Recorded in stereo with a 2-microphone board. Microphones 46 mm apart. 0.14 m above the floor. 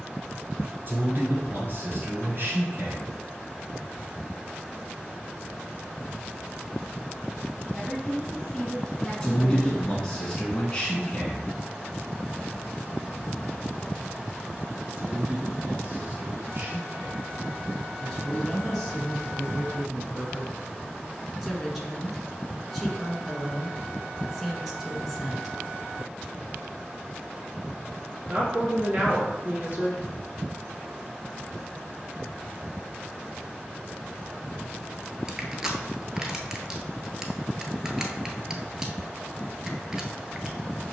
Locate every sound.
0.9 s a man speaking: 50° right (ahead or behind), 1.9 m
7.7 s a woman speaking: 15° left (ahead or behind), 1.9 m
9.2 s a man speaking: 15° left (ahead or behind), 1.0 m
15.0 s a man speaking: 35° right (ahead or behind), 1.2 m
18.0 s a man speaking: 10° left (ahead or behind), 2 m
21.4 s a woman speaking: 5° left (ahead or behind), 1.3 m
28.3 s a woman speaking: 25° right (ahead or behind), 2.0 m
35.3 s crushing: 10° right (ahead or behind), 0.7 m